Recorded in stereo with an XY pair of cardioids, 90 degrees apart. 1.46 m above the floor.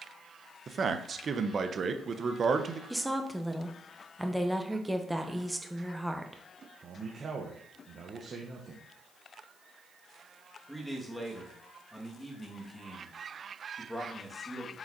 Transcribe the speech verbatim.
The facts given by Drake with regard to the... He sobbed a little, and they let her give that ease to her heart. Call me coward, and I will say nothing. Three days later, on the evening you came, you brought me a sealed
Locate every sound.
0.7 s a man speaking: 50° right, 0.8 m
2.9 s a woman speaking: 5° right, 1.0 m
6.8 s a man speaking: 45° right, 1.1 m
10.7 s a man speaking: straight ahead, 2.5 m